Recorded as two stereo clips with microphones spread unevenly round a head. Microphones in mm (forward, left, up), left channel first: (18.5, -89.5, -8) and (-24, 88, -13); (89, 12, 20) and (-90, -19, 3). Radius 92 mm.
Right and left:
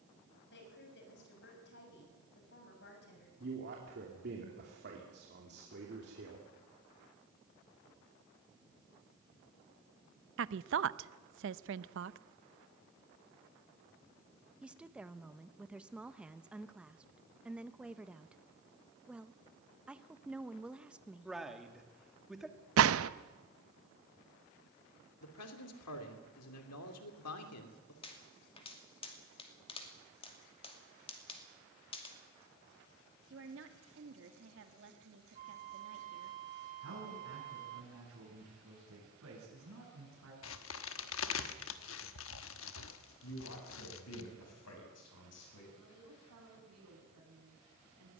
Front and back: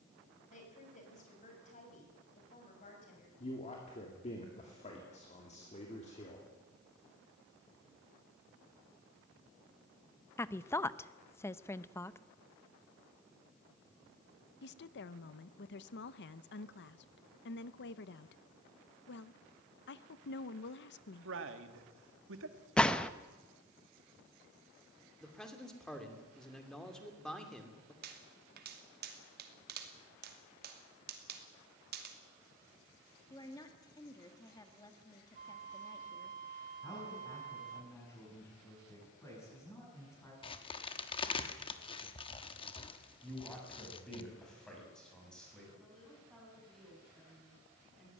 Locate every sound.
0.5 s a woman speaking: 45° right, 6.5 m
3.4 s a man speaking: 70° left, 3 m
10.4 s a woman speaking: 90° left, 0.7 m
14.6 s a woman speaking: 20° left, 0.8 m
21.2 s a man speaking: 170° right, 1.8 m
22.8 s a gunshot: 95° left, 0.7 m
25.2 s a man speaking: 75° right, 2.5 m
28.0 s a pop: 140° right, 2.5 m
33.3 s a woman speaking: 85° left, 2 m
35.4 s a flute: 150° left, 1.6 m
36.8 s a man speaking: 85° left, 8 m
40.4 s a crack: 55° right, 1.2 m
43.2 s a man speaking: 75° right, 5.5 m
45.8 s a woman speaking: 100° left, 7 m